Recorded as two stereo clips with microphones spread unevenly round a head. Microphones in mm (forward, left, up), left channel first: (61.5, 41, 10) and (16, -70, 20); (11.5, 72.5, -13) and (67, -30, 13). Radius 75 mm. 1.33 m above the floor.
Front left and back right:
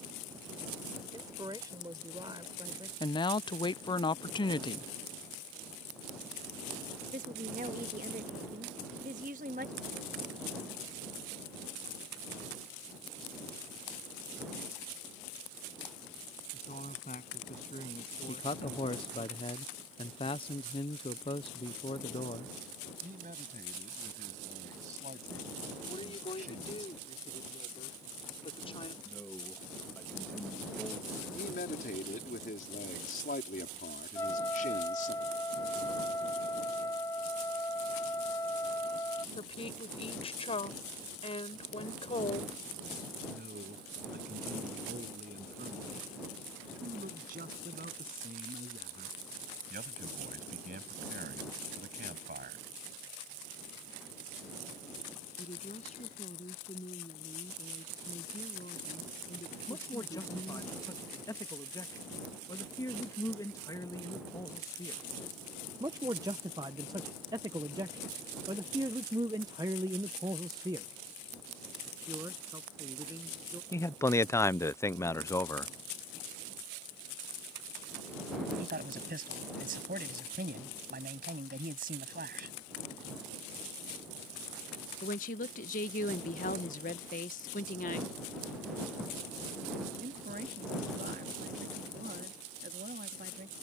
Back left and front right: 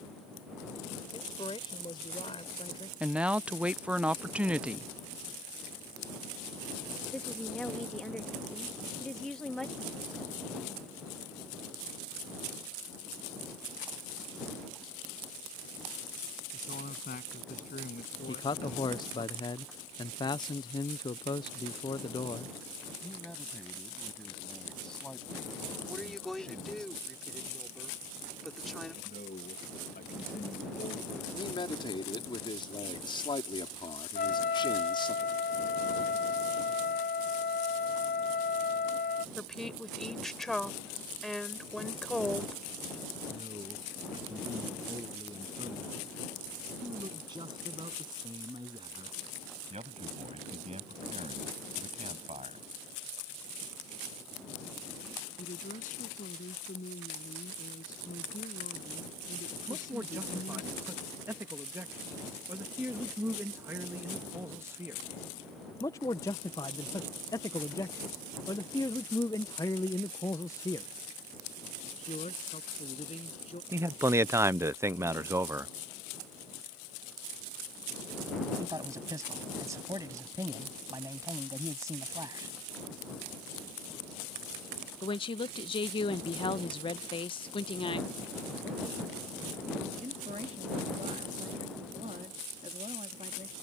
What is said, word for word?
Inspiration was derived, Frederick. And now to wait for an opportunity. This will be no easy undertaking. It is usually much... He caught the horse by the head and fastened him to a post before the door. What are you going to do? Repeated Milburn. Put the china... No, I continued. He meditated with his legs slightly apart and his chin sunk. Repeat with each chop, and when cold... Just about the same as ever. The other two boys began preparing for the campfire. It addressed the holders familiarly as my dear Robert, and it much more justified than such ethical objection are the fears which move entirely in the causal sphere. Much more justified than such ethical objections are the fears which move entirely in the causal sphere. Pure, helpful living. He had plenty of time to think matters over. He thought it was a pistol and supported his opinion by maintaining that he had seen the flash. But when she looked at Jeju and beheld his red face, squinting eye, inspiration was derived as well as Frederick.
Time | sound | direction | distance
1.1 | a woman speaking | straight behind | ?
3.0 | a woman speaking | 25° left | ?
7.1 | a woman speaking | 150° right | ?
16.5 | a man speaking | 115° left | ?
18.3 | a man speaking | 95° left | ?
23.0 | a man speaking | 155° right | ?
25.9 | a woman speaking | 30° left | ?
29.0 | a man speaking | 150° left | ?
31.3 | a man speaking | 75° left | ?
34.1 | a trumpet | 140° left | ?
39.4 | a woman speaking | 30° left | ?
43.3 | a man speaking | 120° right | ?
49.7 | a man speaking | 115° right | ?
55.4 | a woman speaking | 120° left | ?
59.7 | a man speaking | 5° left | ?
65.8 | a man speaking | straight behind | ?
71.9 | a man speaking | 175° left | ?
73.7 | a man speaking | 10° left | ?
78.6 | a man speaking | 130° right | ?
85.0 | a woman speaking | 80° left | ?
90.0 | a woman speaking | 115° right | ?